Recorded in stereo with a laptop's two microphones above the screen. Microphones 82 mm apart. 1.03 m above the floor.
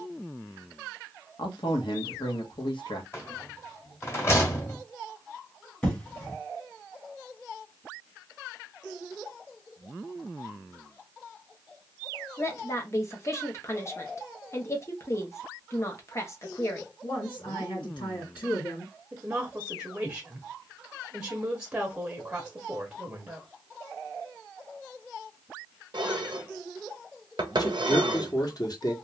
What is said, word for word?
I'll phone him to bring a police trap. Let that be sufficient punishment, and if you please, do not press the query. Once I had to tie up two of them. It's an awful situation. And she moves stealthily across the floor to the window. Did you jerk this horse to a stick?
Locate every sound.
1.4 s a man speaking: 75° left (ahead or behind), 0.8 m
3.1 s a rattle: 30° left (ahead or behind), 1.2 m
5.8 s an explosion: 20° left (ahead or behind), 1.3 m
12.4 s a woman speaking: 35° left (ahead or behind), 0.6 m
17.0 s a woman speaking: 65° left (ahead or behind), 1.7 m
19.1 s a woman speaking: 15° right (ahead or behind), 0.7 m
25.9 s dishes clattering: 65° right (ahead or behind), 0.6 m
27.6 s a man speaking: 50° left (ahead or behind), 1.0 m